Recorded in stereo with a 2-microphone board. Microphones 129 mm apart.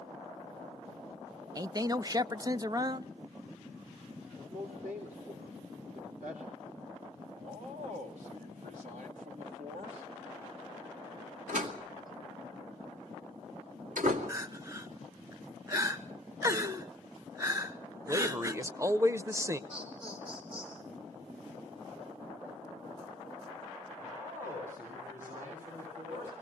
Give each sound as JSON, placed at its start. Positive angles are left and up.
{"t": 1.6, "sound": "a man speaking", "side_deg": -30, "distance_m": 0.6}
{"t": 4.4, "sound": "a man speaking", "side_deg": -80, "distance_m": 3.5}
{"t": 7.3, "sound": "a man speaking", "side_deg": -65, "distance_m": 2.5}
{"t": 11.5, "sound": "a door slam", "side_deg": -85, "distance_m": 2.5}
{"t": 14.3, "sound": "crying", "side_deg": -30, "distance_m": 1.5}
{"t": 18.1, "sound": "a man speaking", "side_deg": -25, "distance_m": 0.7}
{"t": 19.7, "sound": "laughter", "side_deg": -45, "distance_m": 6.5}
{"t": 23.9, "sound": "a man speaking", "side_deg": -85, "distance_m": 9.5}